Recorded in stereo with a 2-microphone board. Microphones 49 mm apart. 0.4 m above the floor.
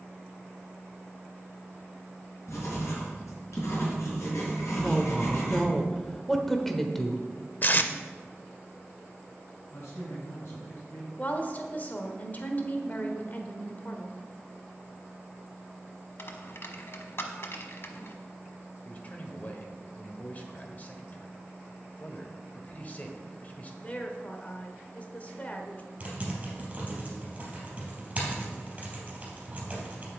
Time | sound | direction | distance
2.5 | writing | 75° left (ahead or behind) | 4.5 m
4.8 | a woman speaking | 5° left (ahead or behind) | 1.0 m
7.6 | tape being pulled | 40° left (ahead or behind) | 0.5 m
9.7 | a man speaking | 70° left (ahead or behind) | 3.5 m
11.2 | a woman speaking | 35° left (ahead or behind) | 1.1 m
16.2 | a dropped coin | 55° left (ahead or behind) | 1.0 m
18.8 | a man speaking | 35° left (ahead or behind) | 1.4 m
23.8 | a woman speaking | 30° left (ahead or behind) | 1.1 m
26.0 | typing on a keyboard | 25° right (ahead or behind) | 3.5 m